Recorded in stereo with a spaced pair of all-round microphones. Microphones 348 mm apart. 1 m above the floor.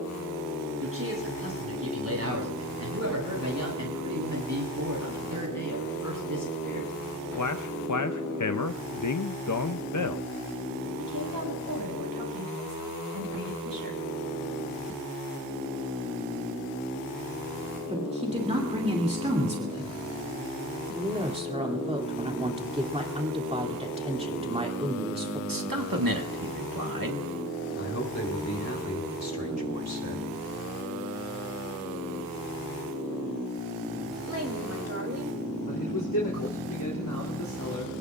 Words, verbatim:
Lucia is accustomed to keeping late hours, and who ever heard of a young and pretty woman being bored on the third day of her first disappearance? Flash, flash, hammer, ding, dong, bell. He came down the corridor talking to us and greeted Fisher. But he did not bring any stones with him. You notice her on the boat when I want to give my undivided attention to my owner's foot. Stop a minute, he replied. I hope they will be happy, the strange voice said. Blame me, my darling. But it was difficult to get him out of the cellar.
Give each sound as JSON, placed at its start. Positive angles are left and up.
{"t": 0.8, "sound": "a man speaking", "side_deg": -40, "distance_m": 8.5}
{"t": 7.4, "sound": "a man speaking", "side_deg": 60, "distance_m": 0.6}
{"t": 11.0, "sound": "a woman speaking", "side_deg": -80, "distance_m": 5.5}
{"t": 17.9, "sound": "a woman speaking", "side_deg": -20, "distance_m": 2.5}
{"t": 20.9, "sound": "a woman speaking", "side_deg": -15, "distance_m": 2.5}
{"t": 25.5, "sound": "a man speaking", "side_deg": -70, "distance_m": 1.8}
{"t": 27.8, "sound": "a man speaking", "side_deg": 50, "distance_m": 3.5}
{"t": 34.3, "sound": "a woman speaking", "side_deg": -45, "distance_m": 3.5}
{"t": 35.7, "sound": "a man speaking", "side_deg": 70, "distance_m": 2.5}